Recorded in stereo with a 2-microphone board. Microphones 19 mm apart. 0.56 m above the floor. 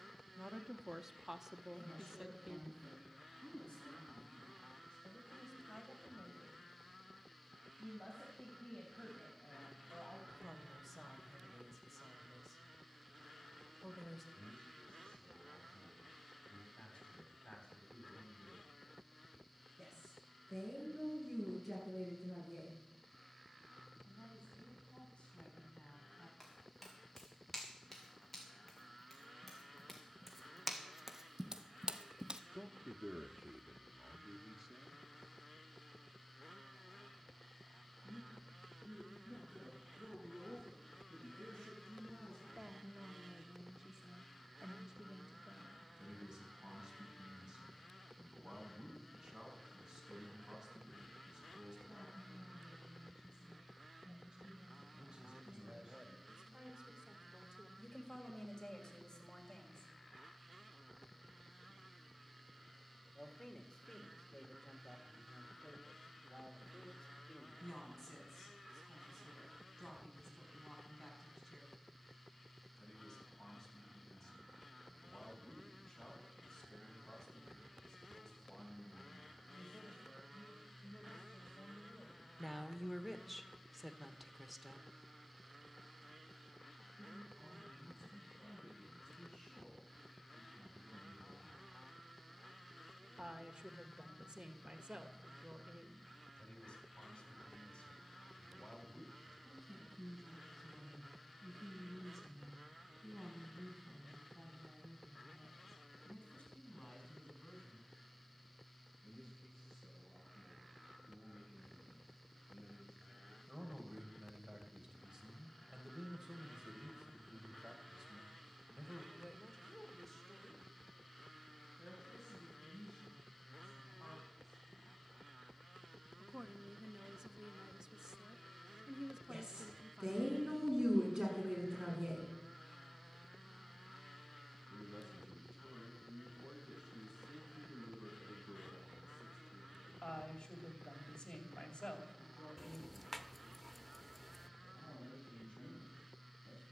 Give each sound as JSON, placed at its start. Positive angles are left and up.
{"t": 0.4, "sound": "a woman speaking", "side_deg": -20, "distance_m": 0.7}
{"t": 1.7, "sound": "a woman speaking", "side_deg": 25, "distance_m": 8.0}
{"t": 5.0, "sound": "a woman speaking", "side_deg": -5, "distance_m": 3.5}
{"t": 7.8, "sound": "a woman speaking", "side_deg": 15, "distance_m": 3.5}
{"t": 10.3, "sound": "a woman speaking", "side_deg": -5, "distance_m": 2.5}
{"t": 14.3, "sound": "a man speaking", "side_deg": 40, "distance_m": 4.5}
{"t": 16.8, "sound": "a man speaking", "side_deg": 45, "distance_m": 4.5}
{"t": 19.8, "sound": "a woman speaking", "side_deg": -15, "distance_m": 8.5}
{"t": 24.1, "sound": "a woman speaking", "side_deg": 65, "distance_m": 3.5}
{"t": 26.4, "sound": "footsteps", "side_deg": 5, "distance_m": 6.5}
{"t": 32.5, "sound": "a man speaking", "side_deg": -30, "distance_m": 0.8}
{"t": 38.0, "sound": "a man speaking", "side_deg": 20, "distance_m": 9.0}
{"t": 42.5, "sound": "a woman speaking", "side_deg": -25, "distance_m": 1.1}
{"t": 46.0, "sound": "a man speaking", "side_deg": -40, "distance_m": 5.5}
{"t": 51.9, "sound": "a woman speaking", "side_deg": -60, "distance_m": 5.5}
{"t": 55.0, "sound": "a man speaking", "side_deg": -50, "distance_m": 2.5}
{"t": 56.3, "sound": "a woman speaking", "side_deg": -55, "distance_m": 2.5}
{"t": 57.8, "sound": "a woman speaking", "side_deg": 30, "distance_m": 3.5}
{"t": 63.1, "sound": "a man speaking", "side_deg": 30, "distance_m": 2.0}
{"t": 67.6, "sound": "a woman speaking", "side_deg": -5, "distance_m": 5.0}
{"t": 72.8, "sound": "a man speaking", "side_deg": 10, "distance_m": 4.5}
{"t": 79.5, "sound": "a man speaking", "side_deg": 30, "distance_m": 2.5}
{"t": 82.4, "sound": "a woman speaking", "side_deg": -10, "distance_m": 1.2}
{"t": 87.0, "sound": "a man speaking", "side_deg": -15, "distance_m": 6.0}
{"t": 93.2, "sound": "a woman speaking", "side_deg": -65, "distance_m": 1.5}
{"t": 96.4, "sound": "a man speaking", "side_deg": 50, "distance_m": 3.5}
{"t": 99.5, "sound": "a woman speaking", "side_deg": -5, "distance_m": 4.5}
{"t": 106.0, "sound": "a man speaking", "side_deg": 65, "distance_m": 4.5}
{"t": 109.0, "sound": "a man speaking", "side_deg": -5, "distance_m": 10.0}
{"t": 113.5, "sound": "a man speaking", "side_deg": -45, "distance_m": 2.5}
{"t": 119.1, "sound": "a woman speaking", "side_deg": 5, "distance_m": 2.5}
{"t": 121.8, "sound": "a woman speaking", "side_deg": -25, "distance_m": 4.5}
{"t": 126.2, "sound": "a woman speaking", "side_deg": -35, "distance_m": 0.7}
{"t": 129.3, "sound": "a woman speaking", "side_deg": -50, "distance_m": 6.0}
{"t": 134.7, "sound": "a man speaking", "side_deg": -40, "distance_m": 3.5}
{"t": 140.0, "sound": "a woman speaking", "side_deg": 45, "distance_m": 2.5}
{"t": 142.6, "sound": "ticking", "side_deg": 10, "distance_m": 0.9}
{"t": 144.6, "sound": "a man speaking", "side_deg": 40, "distance_m": 5.5}